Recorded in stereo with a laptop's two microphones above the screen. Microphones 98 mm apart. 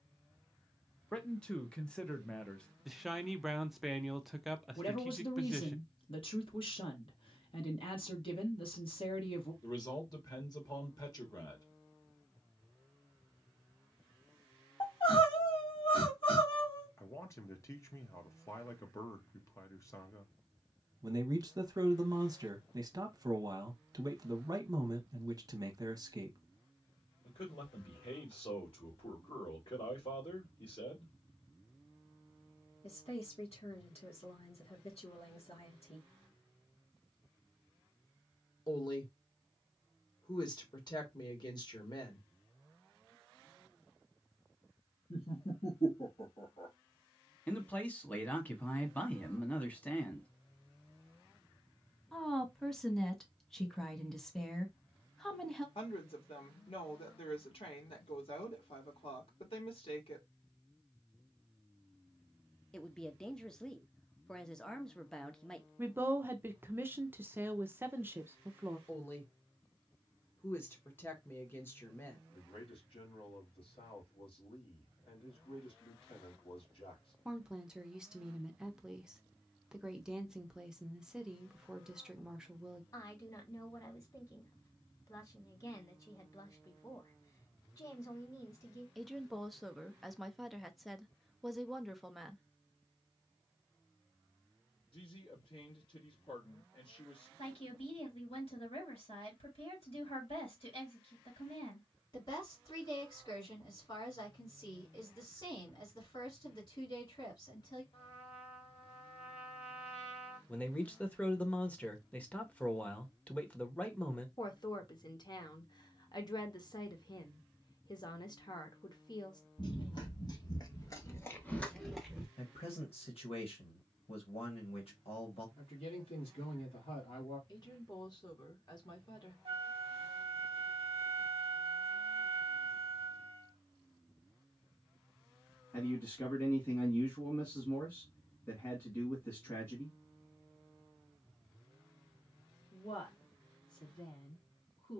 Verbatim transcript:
Breton too considered matters. The shiny brown spaniel took up a Whatever strategic was the position. Reason, the truth was shunned, and in answer given, the sincerity of... The result depends upon Petrograd. I want him to teach me how to fly like a bird, replied Usanga. When they reached the throat of the monster, they stopped for a while to wait for the right moment in which to make their escape. I couldn't let them behave so to a poor girl, could I, Father? He said. His face returned to its lines of habitual anxiety. Only, who is to protect me against your men? In the place laid occupied by him, another stands. Ah, oh, Percinet, she cried in despair. Come and help. Hundreds of them know that there is a train that goes out at five o'clock, but they mistake it. It would be a dangerous leap, for as his arms were bound, he might... Ribot had been commissioned to sail with seven ships for Florence. Only, who is to protect me against your men? The greatest general of the South was Lee, and his greatest lieutenant was Jackson. Cornplanter used to meet him at Epply's, the great dancing place in the city before District Marshal Willig. I do not know what I was thinking of, blushing again that she had blushed before. James only means to give... Adrian Bolsover, as my father had said, was a wonderful man. Zizi obtained Titty's pardon, and she was... Psyche obediently went to the riverside, prepared to do her best to execute the command. The best three-day excursion, as far as I can see, is the same as the first of the two-day trips until... When they reached the throat of the monster, they stopped for a while to wait for the right moment. Poor Thorpe is in town. I dread the sight of him. His honest heart would feel... My present situation was one in which all... Vol After getting things going at the hut, I walked... Adrian Bolsover, as my father... Have you discovered anything unusual, Missus Morris, that had to do with this tragedy? What? said Van,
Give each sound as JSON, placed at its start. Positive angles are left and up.
{"t": 1.1, "sound": "a man speaking", "side_deg": 10, "distance_m": 0.7}
{"t": 2.9, "sound": "a man speaking", "side_deg": 0, "distance_m": 0.5}
{"t": 4.8, "sound": "a woman speaking", "side_deg": 60, "distance_m": 1.7}
{"t": 9.6, "sound": "a man speaking", "side_deg": 35, "distance_m": 1.7}
{"t": 14.8, "sound": "crying", "side_deg": 55, "distance_m": 2.5}
{"t": 17.0, "sound": "a man speaking", "side_deg": 30, "distance_m": 1.1}
{"t": 21.0, "sound": "a man speaking", "side_deg": -35, "distance_m": 0.9}
{"t": 27.2, "sound": "a man speaking", "side_deg": 60, "distance_m": 3.0}
{"t": 32.8, "sound": "a woman speaking", "side_deg": 80, "distance_m": 2.5}
{"t": 38.7, "sound": "a woman speaking", "side_deg": 45, "distance_m": 1.8}
{"t": 45.1, "sound": "laughter", "side_deg": 65, "distance_m": 1.8}
{"t": 47.5, "sound": "a man speaking", "side_deg": 15, "distance_m": 1.4}
{"t": 52.1, "sound": "a woman speaking", "side_deg": 5, "distance_m": 1.3}
{"t": 55.8, "sound": "a woman speaking", "side_deg": 65, "distance_m": 2.5}
{"t": 62.7, "sound": "a woman speaking", "side_deg": 5, "distance_m": 0.8}
{"t": 65.8, "sound": "a woman speaking", "side_deg": -20, "distance_m": 0.6}
{"t": 68.9, "sound": "a woman speaking", "side_deg": 20, "distance_m": 1.3}
{"t": 72.3, "sound": "a man speaking", "side_deg": 65, "distance_m": 3.0}
{"t": 77.2, "sound": "a woman speaking", "side_deg": -5, "distance_m": 0.7}
{"t": 82.9, "sound": "a woman speaking", "side_deg": 35, "distance_m": 2.0}
{"t": 89.0, "sound": "a woman speaking", "side_deg": 0, "distance_m": 0.6}
{"t": 94.9, "sound": "a man speaking", "side_deg": 55, "distance_m": 1.9}
{"t": 97.4, "sound": "a woman speaking", "side_deg": 75, "distance_m": 3.5}
{"t": 102.1, "sound": "a woman speaking", "side_deg": 45, "distance_m": 3.5}
{"t": 107.9, "sound": "a trumpet", "side_deg": 70, "distance_m": 1.7}
{"t": 110.5, "sound": "a man speaking", "side_deg": 15, "distance_m": 1.2}
{"t": 114.4, "sound": "a woman speaking", "side_deg": 45, "distance_m": 0.9}
{"t": 119.6, "sound": "running footsteps", "side_deg": 50, "distance_m": 1.7}
{"t": 122.4, "sound": "a man speaking", "side_deg": 70, "distance_m": 1.5}
{"t": 125.6, "sound": "a man speaking", "side_deg": 75, "distance_m": 2.5}
{"t": 127.5, "sound": "a woman speaking", "side_deg": 45, "distance_m": 1.7}
{"t": 129.4, "sound": "a flute", "side_deg": -75, "distance_m": 0.8}
{"t": 135.7, "sound": "a man speaking", "side_deg": 25, "distance_m": 1.9}
{"t": 142.7, "sound": "a woman speaking", "side_deg": 50, "distance_m": 1.6}